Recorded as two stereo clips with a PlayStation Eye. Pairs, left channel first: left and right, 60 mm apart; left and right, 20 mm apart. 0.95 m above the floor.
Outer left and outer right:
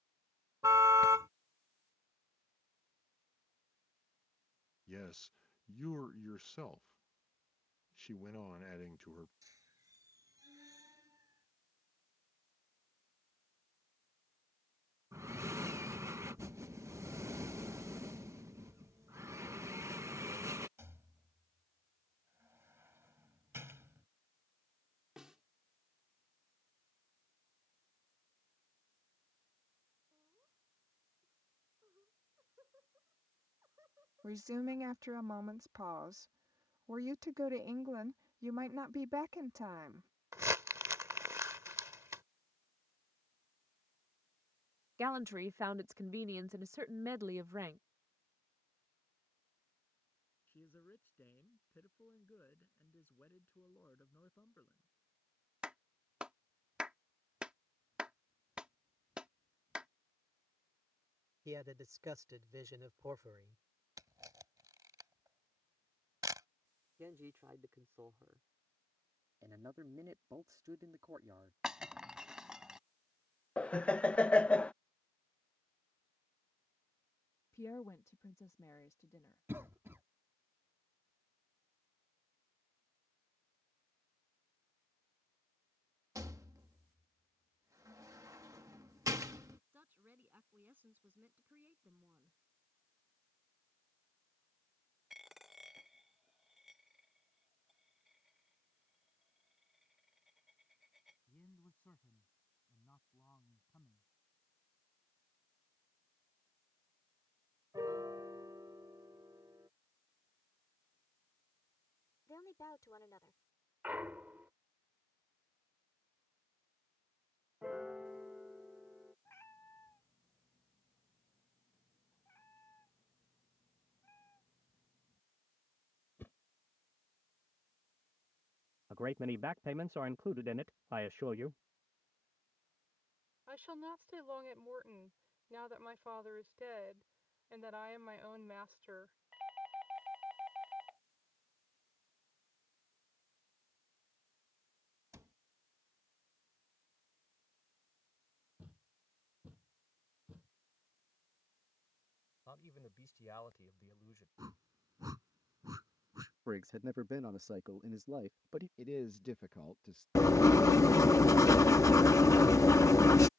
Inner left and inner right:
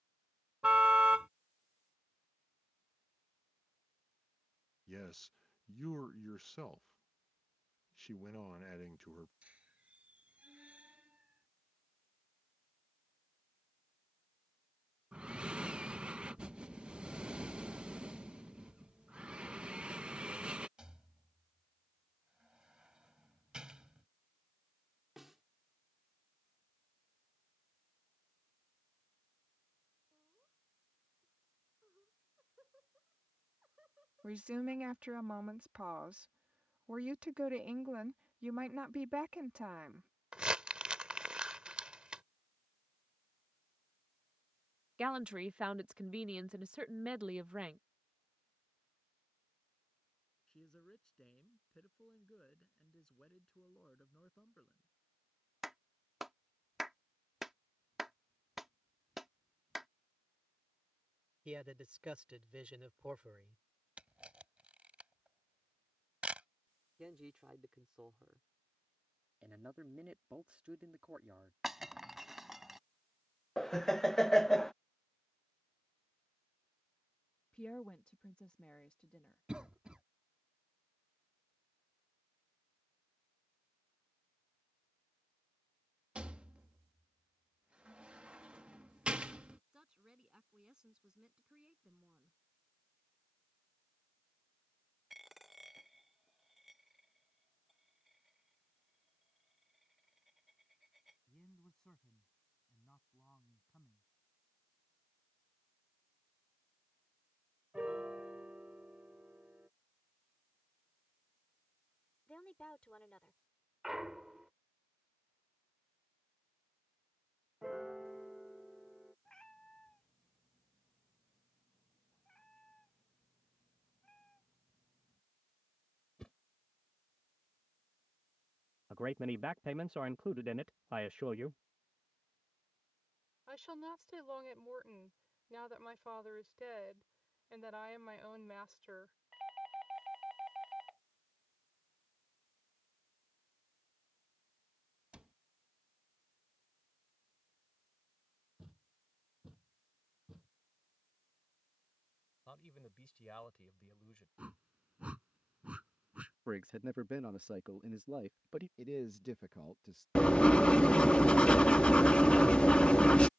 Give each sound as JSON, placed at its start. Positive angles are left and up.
{"t": 0.6, "sound": "a car horn", "side_deg": -55}
{"t": 4.9, "sound": "a man speaking", "side_deg": 10}
{"t": 9.4, "sound": "a squeak", "side_deg": -75}
{"t": 15.1, "sound": "breathing", "side_deg": -55}
{"t": 20.8, "sound": "a rattle", "side_deg": -45}
{"t": 25.2, "sound": "a snare drum", "side_deg": -10}
{"t": 30.1, "sound": "laughter", "side_deg": -50}
{"t": 34.2, "sound": "a woman speaking", "side_deg": -75}
{"t": 40.3, "sound": "crumpling", "side_deg": -55}
{"t": 45.0, "sound": "a woman speaking", "side_deg": -55}
{"t": 50.5, "sound": "a man speaking", "side_deg": 30}
{"t": 55.6, "sound": "a clap", "side_deg": -15}
{"t": 61.5, "sound": "a man speaking", "side_deg": -65}
{"t": 64.0, "sound": "a camera shutter", "side_deg": -75}
{"t": 67.0, "sound": "a man speaking", "side_deg": -40}
{"t": 69.4, "sound": "a man speaking", "side_deg": -70}
{"t": 71.6, "sound": "breaking glass", "side_deg": -10}
{"t": 73.6, "sound": "laughter", "side_deg": 20}
{"t": 77.5, "sound": "a woman speaking", "side_deg": 55}
{"t": 79.5, "sound": "a cough", "side_deg": -40}
{"t": 86.2, "sound": "a rattle", "side_deg": -65}
{"t": 89.7, "sound": "a woman speaking", "side_deg": -30}
{"t": 95.1, "sound": "a dropped coin", "side_deg": -5}
{"t": 101.3, "sound": "a man speaking", "side_deg": 25}
{"t": 107.7, "sound": "a piano", "side_deg": -70}
{"t": 112.3, "sound": "a woman speaking", "side_deg": 65}
{"t": 113.8, "sound": "a clunk", "side_deg": -30}
{"t": 117.6, "sound": "a piano", "side_deg": -15}
{"t": 119.2, "sound": "a cat meowing", "side_deg": 45}
{"t": 126.2, "sound": "a whoosh", "side_deg": 35}
{"t": 128.9, "sound": "a man speaking", "side_deg": -50}
{"t": 133.5, "sound": "a woman speaking", "side_deg": -25}
{"t": 139.3, "sound": "a doorbell", "side_deg": -20}
{"t": 145.1, "sound": "a cupboard door", "side_deg": -60}
{"t": 148.6, "sound": "a thud", "side_deg": -25}
{"t": 152.5, "sound": "a man speaking", "side_deg": 55}
{"t": 154.4, "sound": "a whoosh", "side_deg": -80}
{"t": 156.5, "sound": "a man speaking", "side_deg": -70}
{"t": 158.8, "sound": "a man speaking", "side_deg": 15}
{"t": 160.2, "sound": "writing", "side_deg": 60}